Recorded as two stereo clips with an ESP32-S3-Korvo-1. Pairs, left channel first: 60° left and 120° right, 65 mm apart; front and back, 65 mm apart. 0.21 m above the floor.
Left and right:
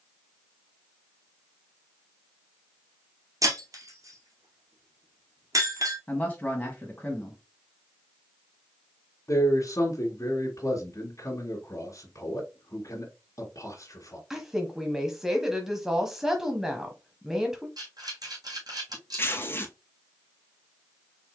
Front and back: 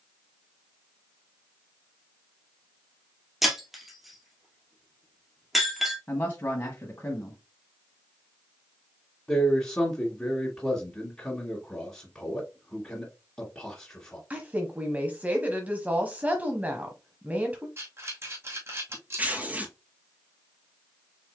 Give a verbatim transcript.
I must run after the criminal. There is something very pleasant in coming across a poet who can apostrophize. I think we may say that it is all settled now, mayn't we?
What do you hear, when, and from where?
3.4 s breaking glass: 95° right, 1.7 m
6.1 s a man speaking: 15° left, 1.3 m
9.3 s a man speaking: 70° left, 1.5 m
14.3 s a woman speaking: 165° left, 1.0 m
17.8 s breathing: 130° right, 2 m
19.2 s tearing paper: 115° left, 0.8 m